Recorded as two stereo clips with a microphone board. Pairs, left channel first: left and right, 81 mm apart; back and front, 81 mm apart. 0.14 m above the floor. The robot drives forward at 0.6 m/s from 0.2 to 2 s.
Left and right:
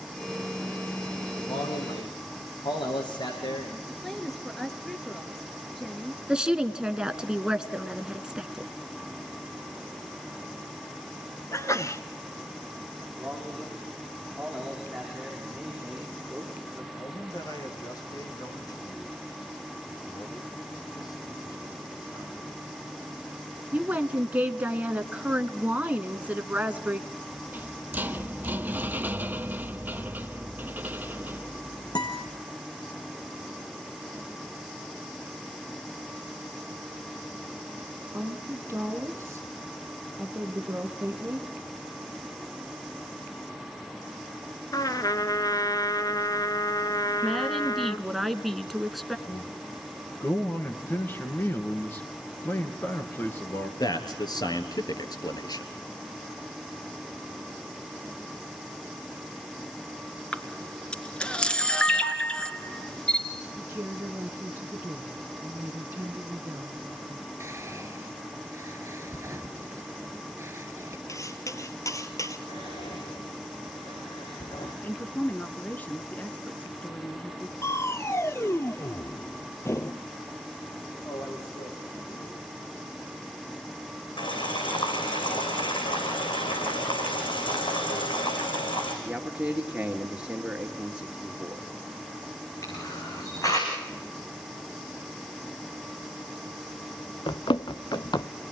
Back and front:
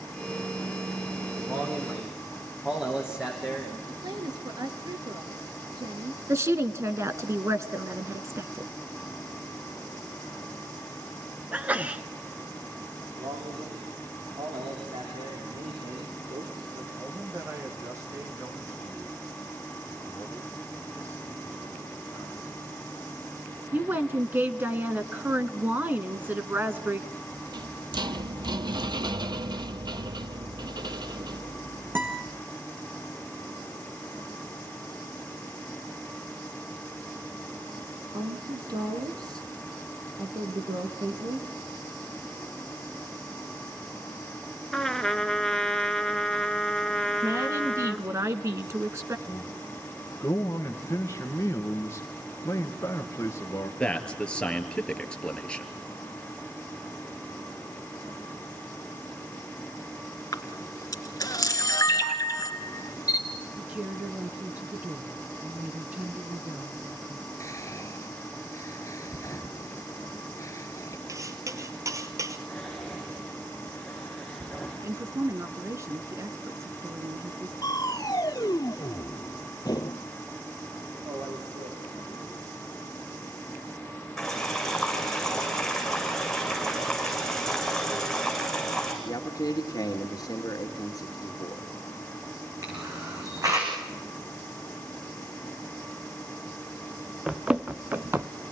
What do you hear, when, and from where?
1.4 s a man speaking: 75° left, 6 m
3.9 s a woman speaking: 5° left, 3 m
6.3 s a woman speaking: 15° right, 1.5 m
11.5 s a sneeze: 65° left, 1.4 m
13.2 s a man speaking: 10° right, 7.5 m
16.9 s a man speaking: 55° left, 6 m
23.7 s a woman speaking: 40° right, 1.5 m
27.3 s a rattle: 25° right, 0.6 m
31.9 s a guitar: 65° left, 3.5 m
38.1 s a woman speaking: 30° right, 5 m
44.7 s a trumpet: 100° left, 1.1 m
47.2 s a woman speaking: straight ahead, 1.6 m
49.3 s a man speaking: 140° left, 2.5 m
53.8 s a man speaking: 105° left, 3 m
60.3 s a camera shutter: 165° left, 2.5 m
63.6 s a woman speaking: 45° right, 1.7 m
67.4 s whispering: 140° right, 3 m
71.1 s cutlery clinking: 45° left, 1.7 m
72.5 s whispering: 85° left, 6.5 m
74.8 s a woman speaking: 30° left, 1.4 m
77.6 s crushing: 145° left, 0.6 m
81.0 s a man speaking: 40° left, 9 m
84.2 s boiling: 90° left, 9 m
89.0 s a man speaking: 165° right, 3 m
92.6 s a camera shutter: 45° left, 9.5 m
97.3 s running footsteps: 85° left, 1.0 m; by 98.3 s 60° left, 1.2 m